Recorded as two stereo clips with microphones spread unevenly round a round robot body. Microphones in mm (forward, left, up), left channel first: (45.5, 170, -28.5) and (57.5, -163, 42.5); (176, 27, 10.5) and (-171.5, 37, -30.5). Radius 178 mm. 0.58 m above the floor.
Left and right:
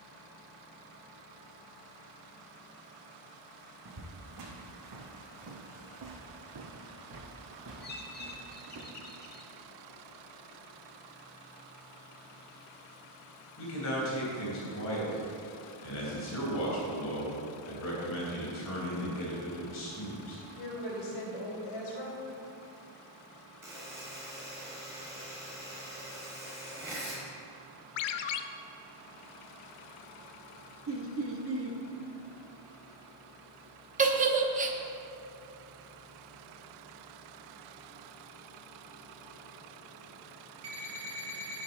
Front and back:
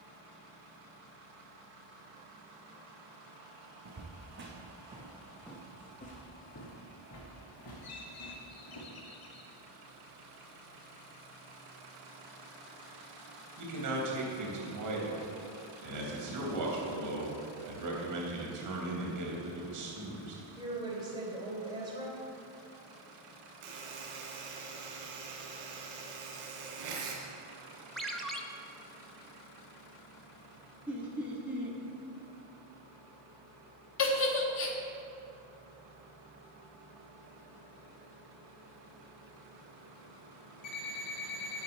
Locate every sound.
3.9 s footsteps: 130° right, 1.9 m; by 8.8 s 30° right, 3.5 m
7.8 s a bird: 30° left, 1.6 m
13.6 s a man speaking: 145° left, 3 m
20.6 s a woman speaking: 100° left, 3 m
23.6 s a buzzer: 170° right, 2.5 m
28.0 s a ringtone: 90° left, 0.7 m
30.9 s laughter: 115° right, 1.1 m
34.0 s a giggle: 20° right, 0.9 m
40.6 s an alarm clock: 20° right, 4 m